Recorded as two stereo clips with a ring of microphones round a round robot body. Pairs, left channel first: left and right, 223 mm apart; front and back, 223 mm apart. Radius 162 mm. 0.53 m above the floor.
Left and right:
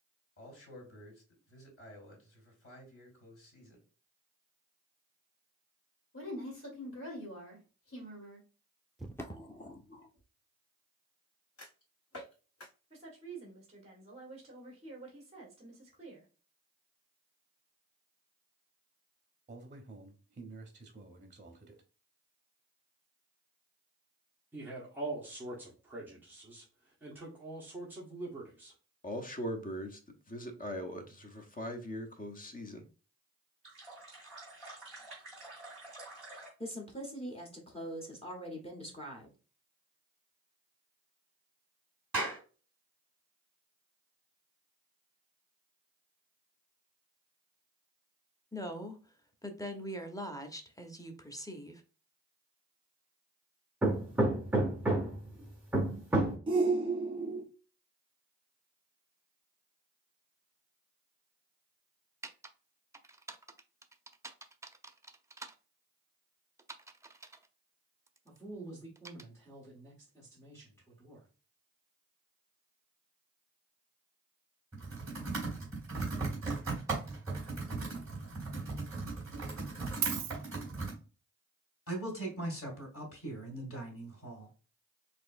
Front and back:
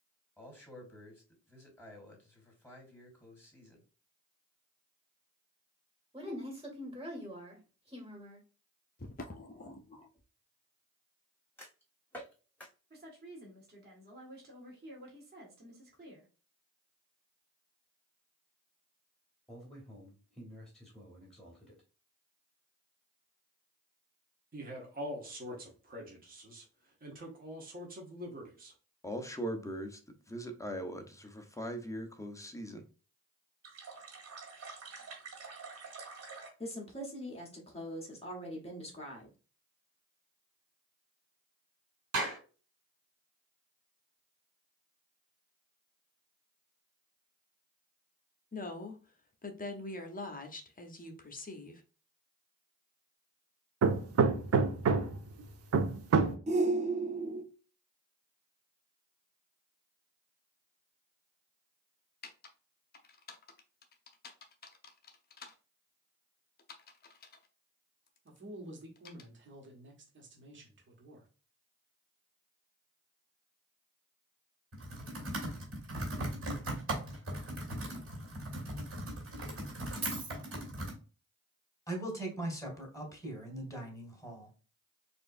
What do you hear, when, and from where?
0.4 s a man speaking: 80° left, 2.5 m
6.1 s a woman speaking: 110° left, 1.7 m
9.0 s footsteps: straight ahead, 0.6 m; by 12.7 s 85° left, 2 m
12.9 s a woman speaking: 145° right, 1.7 m
19.5 s a man speaking: 85° right, 1.0 m
24.5 s a man speaking: 170° right, 1.3 m
29.0 s a man speaking: 70° left, 0.9 m
33.6 s a running tap: straight behind, 2 m
36.6 s a woman speaking: 45° left, 1.2 m
42.1 s a clap: 175° right, 2.5 m
48.5 s a woman speaking: 20° left, 0.9 m
53.8 s hammering: 175° right, 0.6 m
56.5 s a shout: 145° right, 0.8 m
62.2 s typing on a keyboard: 15° right, 0.6 m
68.2 s a man speaking: 170° left, 1.5 m
74.7 s typing on a keyboard: 170° right, 2 m
80.0 s a dropped coin: 105° right, 1.2 m
81.9 s a man speaking: 75° left, 2.5 m